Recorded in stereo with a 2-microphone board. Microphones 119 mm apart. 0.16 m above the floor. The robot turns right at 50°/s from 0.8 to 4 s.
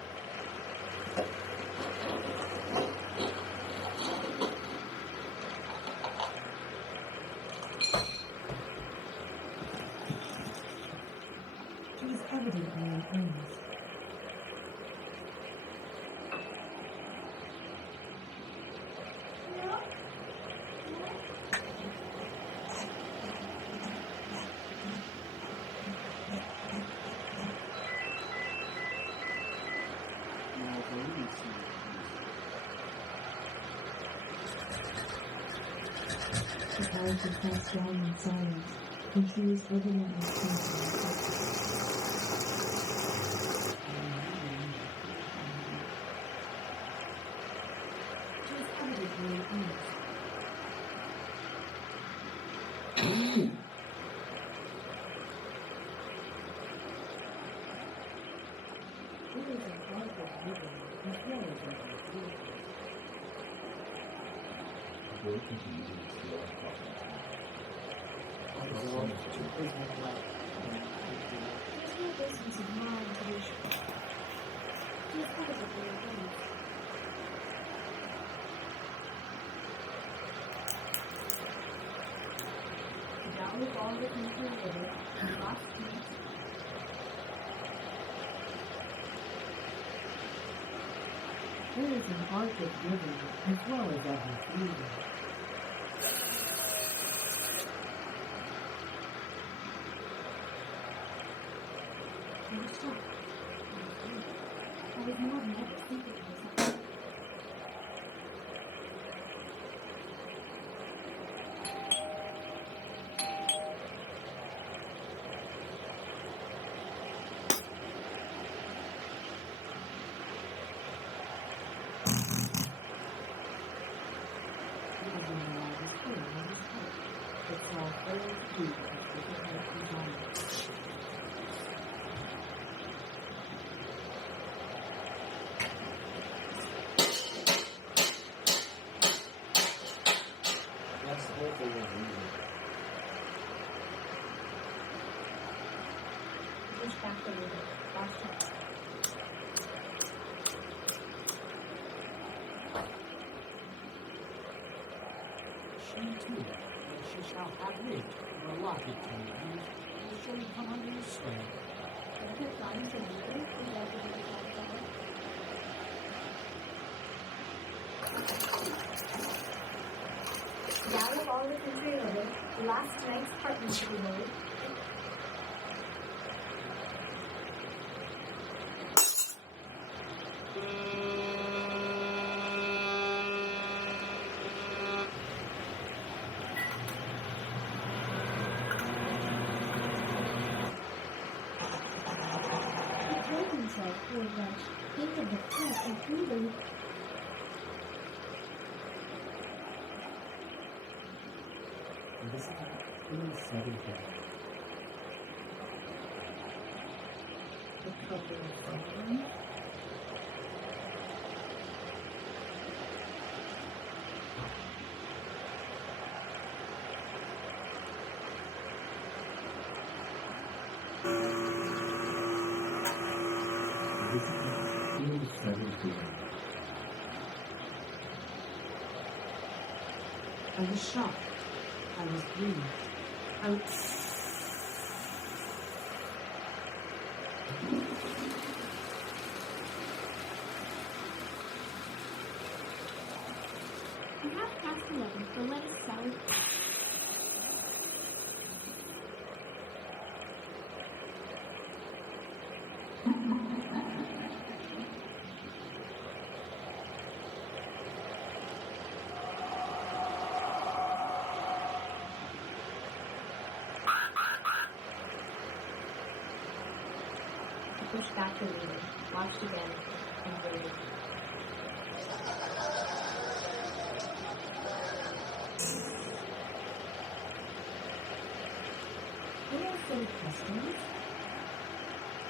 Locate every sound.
1.1 s dishes clattering: 25° left (ahead or behind), 1.3 m; by 8.3 s 40° right (ahead or behind), 1.3 m
7.9 s a door slam: 50° left (ahead or behind), 2.5 m
9.6 s crumpling: 80° left, 1.4 m
12.0 s a woman speaking: 65° left (ahead or behind), 3 m
16.3 s a piano: 10° left (ahead or behind), 1.4 m
19.5 s a child speaking: 30° right (ahead or behind), 0.7 m
21.5 s a squeak: 25° left (ahead or behind), 1.0 m
27.7 s a ringtone: 15° left (ahead or behind), 1.6 m
30.5 s a man speaking: 35° left (ahead or behind), 3.5 m
34.5 s breathing: 25° left (ahead or behind), 2 m
36.8 s a woman speaking: 40° left (ahead or behind), 2.5 m
40.2 s boiling: 30° left (ahead or behind), 0.8 m
43.8 s a man speaking: 5° left (ahead or behind), 2 m
48.5 s a woman speaking: 40° left (ahead or behind), 1.4 m
53.0 s a drill: 50° left (ahead or behind), 1.5 m
59.3 s a man speaking: 40° left (ahead or behind), 2.5 m
65.1 s a man speaking: 40° left (ahead or behind), 1.4 m
68.5 s a woman speaking: 45° left (ahead or behind), 3 m
71.7 s a woman speaking: 60° left (ahead or behind), 2.5 m
73.6 s scissors: 70° right (ahead or behind), 0.5 m
75.1 s a woman speaking: 30° left (ahead or behind), 2.5 m
80.5 s a crack: 20° right (ahead or behind), 1.0 m
83.2 s a woman speaking: 10° right (ahead or behind), 1.8 m
85.1 s whispering: 35° right (ahead or behind), 2.0 m
91.8 s a man speaking: 15° left (ahead or behind), 1.1 m
96.0 s a drill: 10° right (ahead or behind), 2.0 m
102.5 s a woman speaking: 45° left (ahead or behind), 3 m
106.6 s a pop: 5° left (ahead or behind), 0.5 m
111.6 s a doorbell: 15° left (ahead or behind), 1.6 m
117.5 s breaking glass: 85° left, 1.2 m
122.0 s a drill: 25° left (ahead or behind), 0.6 m
125.0 s a woman speaking: 10° right (ahead or behind), 1.1 m
130.3 s a splash: 35° left (ahead or behind), 2.5 m
135.6 s a squeak: 25° left (ahead or behind), 2 m
137.0 s hammering: 40° left (ahead or behind), 2.5 m
141.0 s a man speaking: 45° left (ahead or behind), 2.5 m
146.7 s a woman speaking: 20° left (ahead or behind), 3.5 m
148.4 s ticking: 10° left (ahead or behind), 0.8 m
152.7 s a door slam: 40° left (ahead or behind), 4 m
155.8 s a man speaking: centre (ahead or behind), 1.2 m
162.2 s a woman speaking: 40° left (ahead or behind), 3.5 m
168.0 s a splash: 35° right (ahead or behind), 1.2 m
170.8 s a woman speaking: 15° right (ahead or behind), 1.4 m
173.7 s a gunshot: 45° left (ahead or behind), 3 m
179.0 s breaking glass: 25° left (ahead or behind), 0.7 m
180.6 s a violin: 30° left (ahead or behind), 1.4 m
185.2 s a microwave: 15° left (ahead or behind), 1.8 m
191.6 s sawing: 10° left (ahead or behind), 4 m
193.1 s a woman speaking: 45° left (ahead or behind), 2.5 m
195.5 s a cupboard door: 25° left (ahead or behind), 1.8 m
202.2 s a man speaking: 25° left (ahead or behind), 1.6 m
207.8 s a woman speaking: 10° right (ahead or behind), 1.8 m
214.4 s tapping: 20° left (ahead or behind), 1.9 m
221.0 s a blender: 25° left (ahead or behind), 1.0 m
224.0 s a man speaking: 50° left (ahead or behind), 2.0 m
230.6 s a woman speaking: centre (ahead or behind), 1.6 m
233.7 s a hiss: 50° left (ahead or behind), 2.0 m
237.5 s a toilet flushing: 5° left (ahead or behind), 1.2 m
244.2 s a woman speaking: 15° left (ahead or behind), 1.3 m
246.3 s a hiss: 10° left (ahead or behind), 0.6 m
253.1 s laughter: 40° left (ahead or behind), 3.5 m
259.1 s breathing: 25° left (ahead or behind), 0.5 m
263.9 s an alarm: 15° right (ahead or behind), 1.5 m
267.8 s a woman speaking: 15° right (ahead or behind), 1.8 m
271.9 s laughter: 40° left (ahead or behind), 4 m
275.6 s a chime: 20° left (ahead or behind), 0.8 m
279.5 s a woman speaking: 40° left (ahead or behind), 2 m